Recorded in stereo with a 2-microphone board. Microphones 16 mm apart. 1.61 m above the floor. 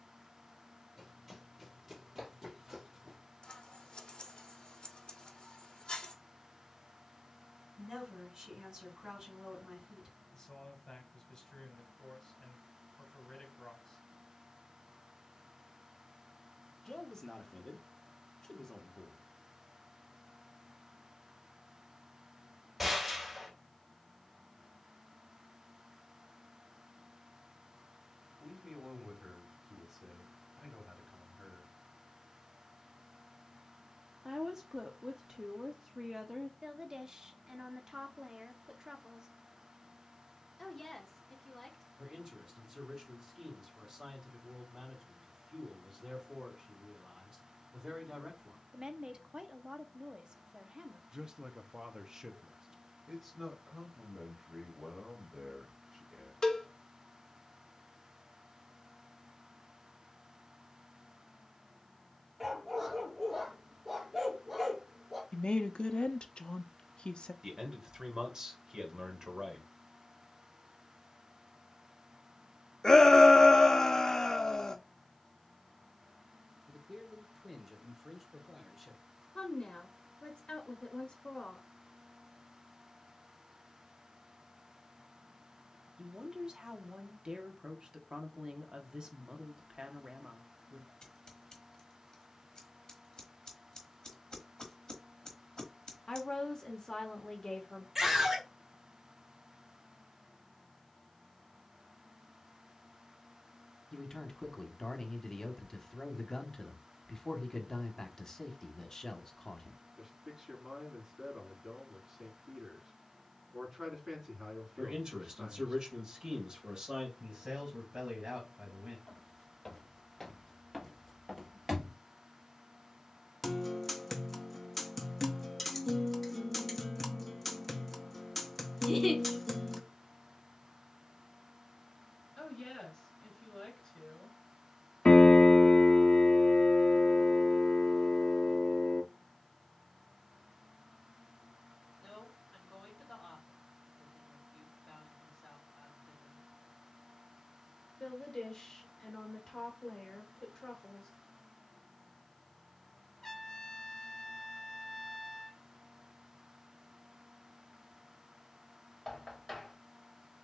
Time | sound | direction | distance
1.0 | running footsteps | 5° right (ahead or behind) | 2.5 m
3.4 | scissors | 70° left (ahead or behind) | 0.7 m
7.8 | a woman speaking | 50° right (ahead or behind) | 3.5 m
10.3 | a man speaking | 35° left (ahead or behind) | 1.9 m
16.8 | a man speaking | 30° left (ahead or behind) | 1.1 m
22.8 | a gunshot | 20° right (ahead or behind) | 3 m
28.4 | a man speaking | 20° right (ahead or behind) | 3 m
34.2 | a woman speaking | 25° right (ahead or behind) | 0.5 m
36.6 | a woman speaking | 40° right (ahead or behind) | 0.8 m
40.6 | a woman speaking | 10° left (ahead or behind) | 1.1 m
42.0 | a man speaking | 35° right (ahead or behind) | 3 m
48.7 | a woman speaking | 60° right (ahead or behind) | 0.8 m
51.1 | a man speaking | 40° right (ahead or behind) | 0.7 m
53.1 | a man speaking | 20° right (ahead or behind) | 1.3 m
56.4 | a cowbell | 40° left (ahead or behind) | 1.0 m
62.4 | a dog barking | 20° right (ahead or behind) | 1.2 m
65.3 | a woman speaking | 75° left (ahead or behind) | 0.5 m
67.4 | a man speaking | 45° right (ahead or behind) | 1.2 m
72.8 | a shout | 35° left (ahead or behind) | 0.5 m
76.7 | a man speaking | 5° right (ahead or behind) | 1.3 m
79.3 | a woman speaking | 85° left | 0.8 m
86.0 | a woman speaking | 55° right (ahead or behind) | 1.0 m
91.0 | scissors | 35° left (ahead or behind) | 1.3 m
96.1 | a woman speaking | 45° left (ahead or behind) | 0.9 m
98.0 | a scream | 20° right (ahead or behind) | 2 m
103.9 | a man speaking | 30° left (ahead or behind) | 1.1 m
110.0 | a man speaking | 40° right (ahead or behind) | 3 m
114.8 | a man speaking | 50° right (ahead or behind) | 1.9 m
117.2 | a man speaking | 70° right (ahead or behind) | 2 m
119.1 | footsteps | 35° left (ahead or behind) | 2 m
123.4 | a guitar | centre (ahead or behind) | 0.7 m
128.8 | a giggle | centre (ahead or behind) | 2.5 m
132.4 | a woman speaking | 40° left (ahead or behind) | 3 m
135.1 | a piano | 65° left (ahead or behind) | 0.6 m
142.0 | a woman speaking | 15° left (ahead or behind) | 2.5 m
148.0 | a woman speaking | 40° left (ahead or behind) | 1.5 m
153.2 | a trumpet | 30° left (ahead or behind) | 1.7 m
159.1 | knocking | 15° left (ahead or behind) | 2.5 m